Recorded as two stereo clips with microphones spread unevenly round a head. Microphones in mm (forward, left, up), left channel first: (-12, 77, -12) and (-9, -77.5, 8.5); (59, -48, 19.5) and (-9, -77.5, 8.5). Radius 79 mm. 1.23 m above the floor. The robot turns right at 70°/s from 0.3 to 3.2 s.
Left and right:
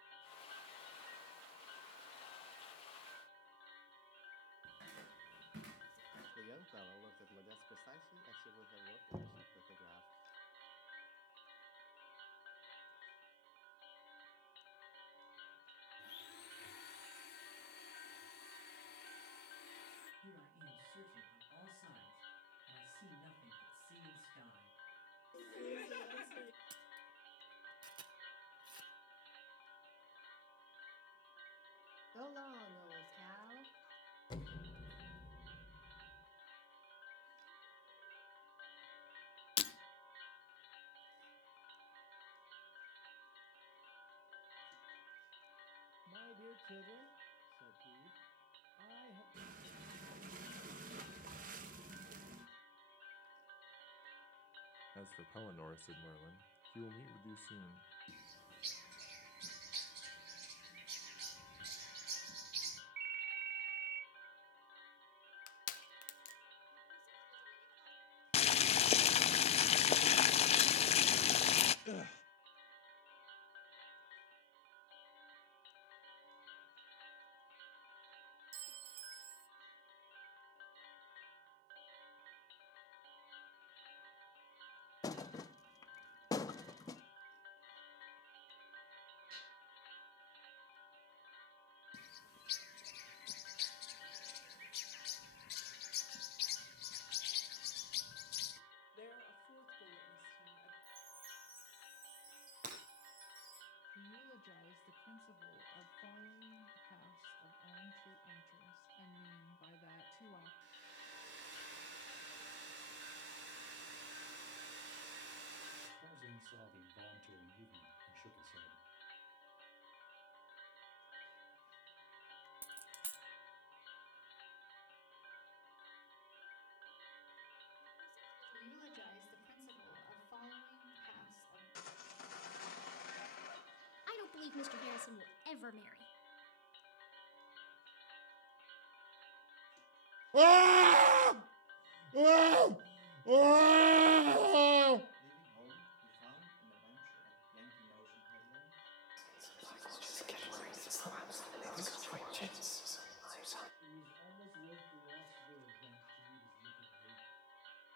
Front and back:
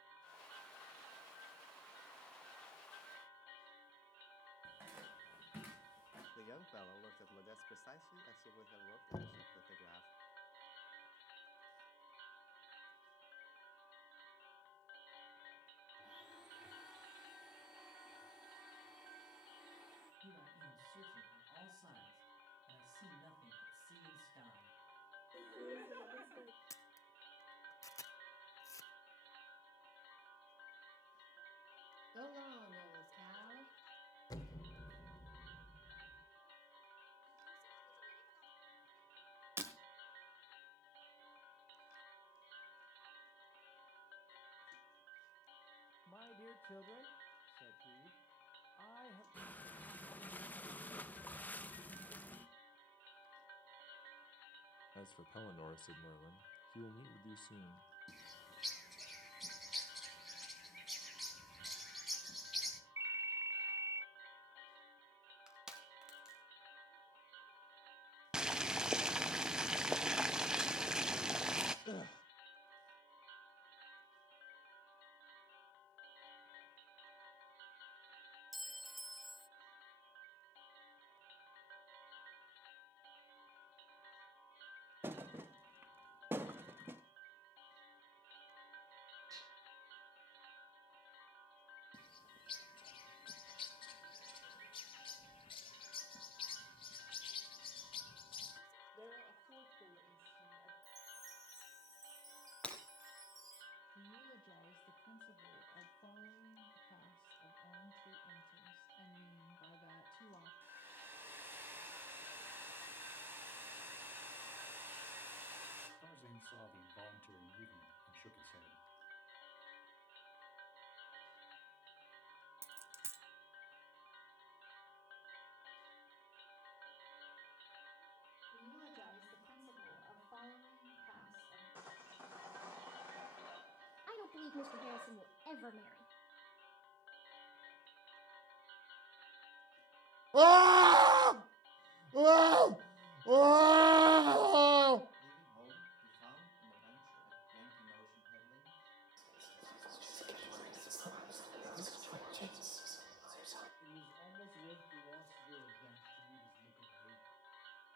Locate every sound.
4.7 s footsteps: 95° right, 7 m
6.3 s a man speaking: 25° right, 1.1 m
9.1 s knocking: 20° right, 0.6 m
16.0 s a blender: 115° left, 1.3 m
20.2 s a man speaking: 125° right, 9 m
25.3 s laughter: 130° left, 0.6 m
26.7 s a camera shutter: 25° right, 0.9 m
32.1 s a woman speaking: 165° right, 2.5 m
34.3 s an explosion: 25° left, 1.4 m
39.6 s breaking glass: 135° left, 1.1 m
46.1 s a man speaking: 40° right, 1.2 m
49.3 s breathing: 45° right, 1.4 m
55.0 s a man speaking: 15° left, 0.9 m
58.1 s a bird: 65° right, 4.5 m
63.0 s a ringtone: 105° right, 1.0 m
65.5 s crushing: 120° left, 1.3 m
68.3 s boiling: 125° left, 0.6 m
71.8 s a gasp: 40° left, 0.7 m
78.5 s a clink: 65° right, 0.5 m
85.0 s a thud: 150° left, 0.7 m
89.3 s dishes clattering: 120° right, 8.5 m
91.9 s a bird: 60° left, 1.1 m
98.9 s a woman speaking: 130° left, 3 m
100.8 s a chime: 120° right, 7.5 m
102.6 s breaking glass: 50° right, 5.5 m
104.0 s a woman speaking: 45° left, 1.3 m
110.6 s a hair dryer: 95° right, 4 m
116.0 s a man speaking: 45° right, 3 m
122.6 s a dropped coin: 130° right, 0.6 m
128.5 s a woman speaking: 130° left, 4.5 m
131.8 s sawing: 125° left, 2 m
134.1 s a woman speaking: 105° left, 1.5 m
140.3 s a scream: 135° right, 0.8 m
145.2 s a man speaking: 140° right, 8 m
149.2 s whispering: straight behind, 0.9 m
153.8 s a man speaking: 50° right, 3.5 m